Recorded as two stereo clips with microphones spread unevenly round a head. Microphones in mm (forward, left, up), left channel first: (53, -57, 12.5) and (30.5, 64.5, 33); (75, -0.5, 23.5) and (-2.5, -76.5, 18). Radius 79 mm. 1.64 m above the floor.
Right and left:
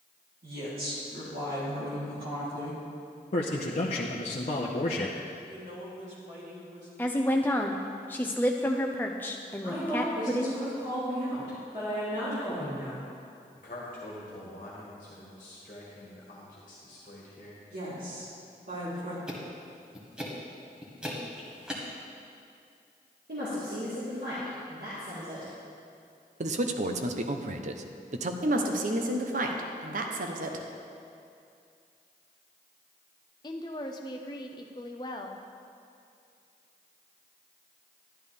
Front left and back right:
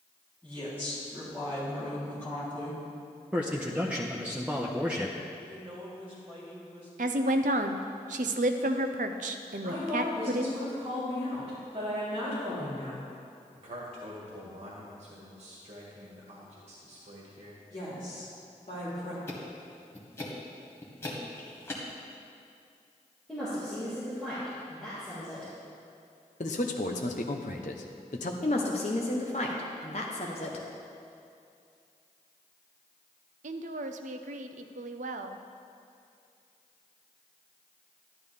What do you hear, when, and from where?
0.4 s a woman speaking: 125° left, 3 m
3.3 s a man speaking: 55° right, 0.8 m
5.4 s a woman speaking: 145° left, 3.5 m
7.0 s a woman speaking: 160° right, 0.5 m
9.6 s a woman speaking: 165° left, 3.5 m
13.6 s a man speaking: 120° right, 1.7 m
17.7 s a woman speaking: 100° left, 4 m
19.3 s ticking: 50° left, 1.6 m
23.3 s a woman speaking: 130° left, 2 m
26.4 s a man speaking: 80° left, 0.7 m
28.4 s a woman speaking: 95° left, 0.9 m
33.4 s a woman speaking: 145° right, 0.6 m